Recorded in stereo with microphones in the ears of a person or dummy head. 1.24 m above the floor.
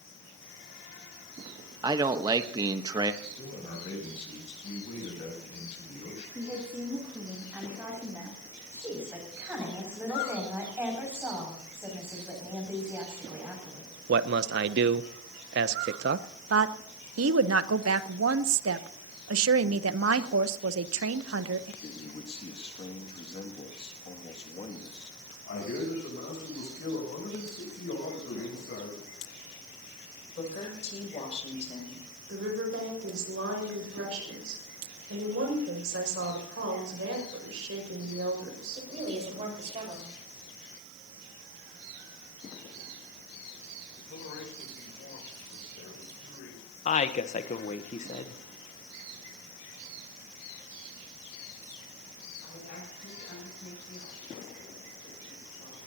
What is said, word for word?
I don't like being trained. In our bathing suits, we waded out into the ocean. We had seen the Queen and Fatima. She's the cunningest little thing I ever saw, said Missus Whitney enthusiastically afterward. What must I do? Asked Tick-Tock. But he would not go back one step, assuring me that my horse was a trained hunter. You would see a strange resemblance, almost oneness. I hear that the master will kill one hundred sixty officers inside. Booker T. Washington. The riverbank is lined with rushes, and in one place I saw the palms of antlers shaking the elders. It really isn't worth the struggle. I guess I can wait, he said.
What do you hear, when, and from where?
1.8 s a man speaking: 20° right (ahead or behind), 1.0 m
3.2 s a man speaking: 40° left (ahead or behind), 9.5 m
6.3 s a woman speaking: 15° right (ahead or behind), 3 m
8.7 s a woman speaking: 15° right (ahead or behind), 6 m
14.1 s a man speaking: 60° right (ahead or behind), 0.6 m
16.5 s a woman speaking: 80° right, 0.8 m
21.8 s a man speaking: 25° left (ahead or behind), 2 m
25.5 s a man speaking: 55° left (ahead or behind), 8 m
30.4 s a woman speaking: 40° left (ahead or behind), 7 m
32.3 s a woman speaking: 80° right, 6 m
38.8 s a woman speaking: 35° right (ahead or behind), 5 m
44.0 s a man speaking: 70° left (ahead or behind), 6 m
46.9 s a woman speaking: 35° left (ahead or behind), 0.9 m
52.4 s a woman speaking: 50° left (ahead or behind), 8 m